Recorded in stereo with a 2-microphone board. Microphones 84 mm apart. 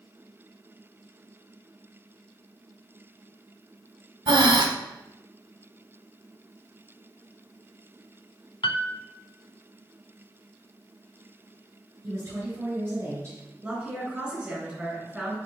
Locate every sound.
4.3 s breathing: 75° right (ahead or behind), 1.0 m
8.6 s a piano: 75° left (ahead or behind), 0.6 m
12.0 s a woman speaking: 25° right (ahead or behind), 3.5 m
13.6 s a woman speaking: 10° right (ahead or behind), 4 m